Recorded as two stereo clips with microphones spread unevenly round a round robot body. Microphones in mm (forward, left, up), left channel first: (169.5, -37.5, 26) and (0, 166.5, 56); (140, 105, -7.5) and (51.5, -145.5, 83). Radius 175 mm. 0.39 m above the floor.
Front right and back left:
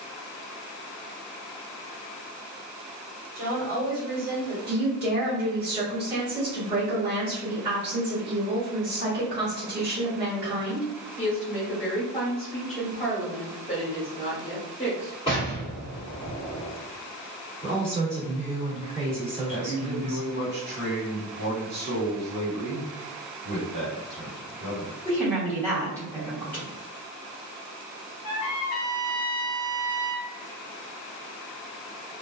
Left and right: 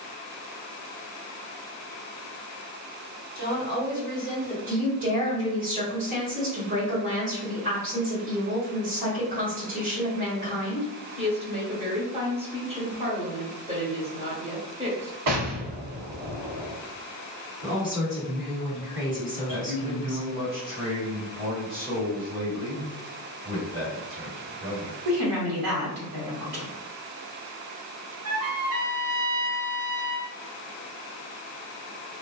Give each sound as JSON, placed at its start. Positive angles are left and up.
{"t": 3.4, "sound": "a woman speaking", "azimuth_deg": -175, "distance_m": 1.6}
{"t": 4.7, "sound": "a woman speaking", "azimuth_deg": 175, "distance_m": 1.4}
{"t": 11.2, "sound": "a woman speaking", "azimuth_deg": -25, "distance_m": 1.2}
{"t": 15.3, "sound": "an explosion", "azimuth_deg": -125, "distance_m": 0.8}
{"t": 17.6, "sound": "a woman speaking", "azimuth_deg": -145, "distance_m": 1.8}
{"t": 19.5, "sound": "a man speaking", "azimuth_deg": 165, "distance_m": 1.8}
{"t": 25.1, "sound": "a woman speaking", "azimuth_deg": -125, "distance_m": 1.2}
{"t": 28.2, "sound": "a trumpet", "azimuth_deg": -65, "distance_m": 0.7}